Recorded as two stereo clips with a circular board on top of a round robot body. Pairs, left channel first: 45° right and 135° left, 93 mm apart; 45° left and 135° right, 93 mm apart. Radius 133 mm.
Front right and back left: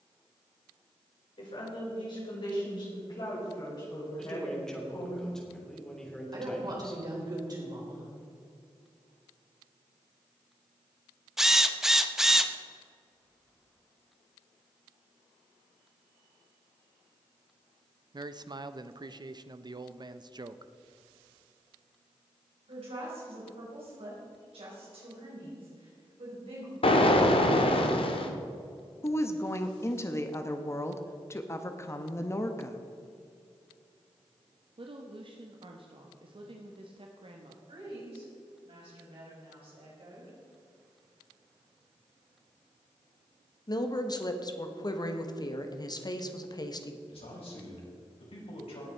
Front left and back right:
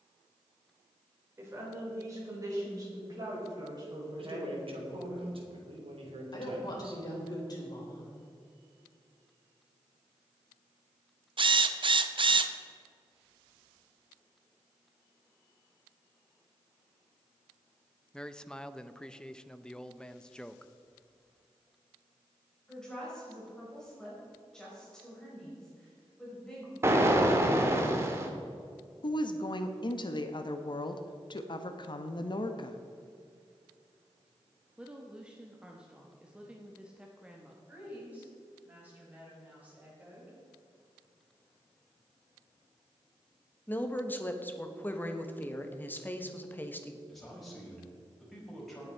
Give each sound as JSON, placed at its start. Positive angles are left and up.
{"t": 1.4, "sound": "a woman speaking", "azimuth_deg": -75, "distance_m": 4.0}
{"t": 4.2, "sound": "a man speaking", "azimuth_deg": -130, "distance_m": 3.0}
{"t": 6.3, "sound": "a woman speaking", "azimuth_deg": 90, "distance_m": 3.5}
{"t": 11.4, "sound": "a drill", "azimuth_deg": -140, "distance_m": 0.9}
{"t": 18.1, "sound": "a man speaking", "azimuth_deg": 125, "distance_m": 0.7}
{"t": 22.7, "sound": "a woman speaking", "azimuth_deg": 125, "distance_m": 4.5}
{"t": 26.8, "sound": "an explosion", "azimuth_deg": -70, "distance_m": 1.1}
{"t": 29.0, "sound": "a woman speaking", "azimuth_deg": 15, "distance_m": 0.9}
{"t": 34.8, "sound": "a woman speaking", "azimuth_deg": 145, "distance_m": 1.3}
{"t": 37.7, "sound": "a woman speaking", "azimuth_deg": 155, "distance_m": 5.5}
{"t": 43.7, "sound": "a woman speaking", "azimuth_deg": -20, "distance_m": 1.5}
{"t": 47.1, "sound": "a man speaking", "azimuth_deg": -45, "distance_m": 4.5}